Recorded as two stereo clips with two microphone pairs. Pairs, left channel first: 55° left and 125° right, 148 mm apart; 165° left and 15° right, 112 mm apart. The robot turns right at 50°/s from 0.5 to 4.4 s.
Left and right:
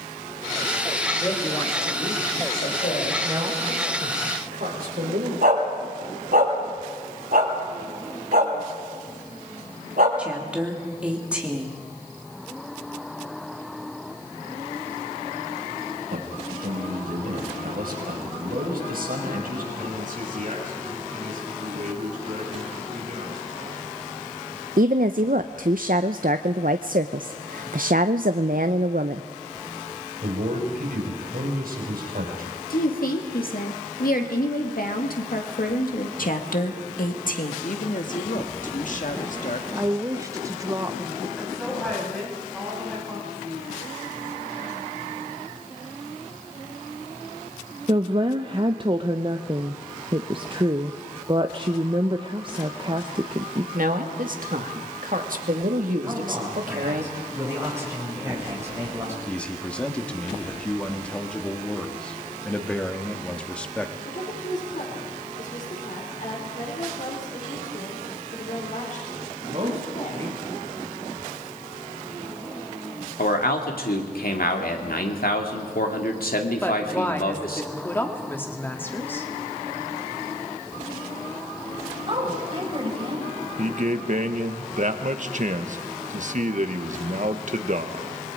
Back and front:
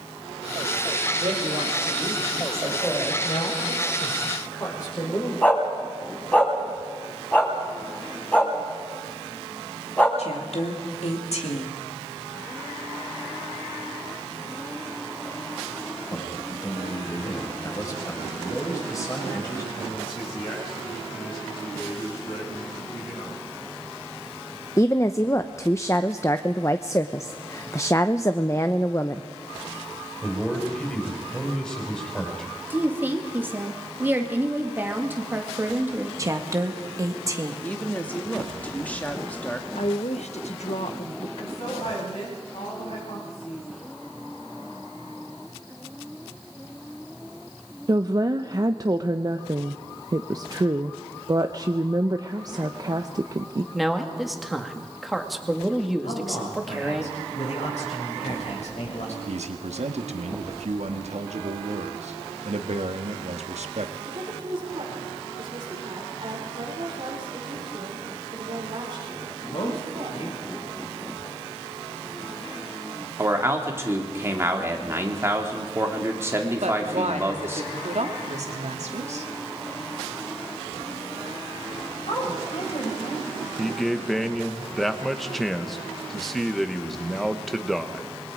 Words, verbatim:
What do you want to do? It's okay. No? What's to move? Chapter eighteen. What was the sun enters Even as he looked, two shadows darkened the white surface, the shadows of a man and a woman. The Lord will give you the fullness of his heart. Do you think, he said, we are in any way bound to part further into it? Chapter eighteen. Even as he looked, two shadows darkened. I wished to drop. Vauvert had told her nothing. It was true. But she remembered how sarcastic and evil. Now at this time, carts were little used except for carriers. These he presented to me with a few unintelligible words, and a bearing at once respectful. Our altitude came out at nine thousand four hundred seventy-five feet above the sea. But why does this Missus Masters? He gave Banion that much chance to see that he was now to die.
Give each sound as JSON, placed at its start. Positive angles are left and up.
{"t": 1.2, "sound": "a woman speaking", "azimuth_deg": -20, "distance_m": 4.5}
{"t": 3.2, "sound": "a man speaking", "azimuth_deg": 165, "distance_m": 4.5}
{"t": 5.4, "sound": "a dog barking", "azimuth_deg": -120, "distance_m": 3.5}
{"t": 10.2, "sound": "a woman speaking", "azimuth_deg": 155, "distance_m": 3.0}
{"t": 16.1, "sound": "a man speaking", "azimuth_deg": -135, "distance_m": 5.5}
{"t": 19.7, "sound": "a man speaking", "azimuth_deg": -155, "distance_m": 6.0}
{"t": 24.8, "sound": "a woman speaking", "azimuth_deg": -130, "distance_m": 0.6}
{"t": 30.2, "sound": "a man speaking", "azimuth_deg": -115, "distance_m": 5.0}
{"t": 32.7, "sound": "a woman speaking", "azimuth_deg": 55, "distance_m": 2.0}
{"t": 36.2, "sound": "a woman speaking", "azimuth_deg": 45, "distance_m": 1.9}
{"t": 37.6, "sound": "a woman speaking", "azimuth_deg": 85, "distance_m": 1.9}
{"t": 39.7, "sound": "a woman speaking", "azimuth_deg": 170, "distance_m": 1.1}
{"t": 41.4, "sound": "a woman speaking", "azimuth_deg": 145, "distance_m": 6.0}
{"t": 47.9, "sound": "a woman speaking", "azimuth_deg": -70, "distance_m": 0.7}
{"t": 53.7, "sound": "a man speaking", "azimuth_deg": -105, "distance_m": 2.0}
{"t": 56.0, "sound": "a man speaking", "azimuth_deg": 165, "distance_m": 7.5}
{"t": 59.3, "sound": "a man speaking", "azimuth_deg": -25, "distance_m": 1.6}
{"t": 64.0, "sound": "a woman speaking", "azimuth_deg": 25, "distance_m": 4.5}
{"t": 69.4, "sound": "a man speaking", "azimuth_deg": -165, "distance_m": 2.0}
{"t": 73.2, "sound": "a man speaking", "azimuth_deg": 50, "distance_m": 2.5}
{"t": 76.6, "sound": "a woman speaking", "azimuth_deg": -20, "distance_m": 2.5}
{"t": 82.1, "sound": "a woman speaking", "azimuth_deg": -175, "distance_m": 6.5}
{"t": 83.6, "sound": "a man speaking", "azimuth_deg": -105, "distance_m": 1.4}